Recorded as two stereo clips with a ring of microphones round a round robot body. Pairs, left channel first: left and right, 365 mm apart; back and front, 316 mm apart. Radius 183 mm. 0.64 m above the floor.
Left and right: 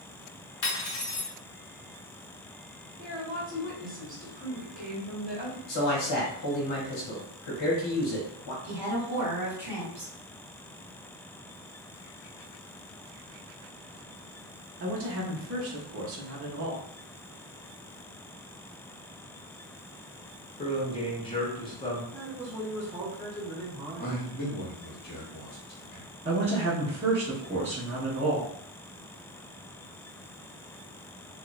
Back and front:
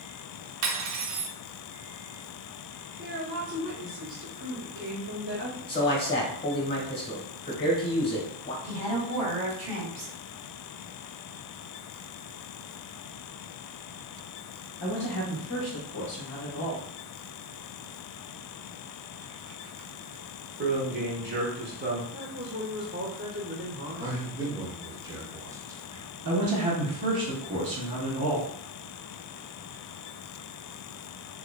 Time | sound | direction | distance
0.6 | cutlery clinking | 30° left | 0.6 m
3.0 | a woman speaking | 35° right | 1.5 m
5.7 | a man speaking | 125° left | 1.0 m
8.6 | a woman speaking | 5° right | 1.4 m
14.8 | a woman speaking | 135° right | 0.8 m
20.6 | a man speaking | 25° left | 0.8 m
22.1 | a man speaking | 30° right | 1.3 m
24.0 | a man speaking | 65° left | 0.9 m
26.2 | a woman speaking | 25° right | 0.8 m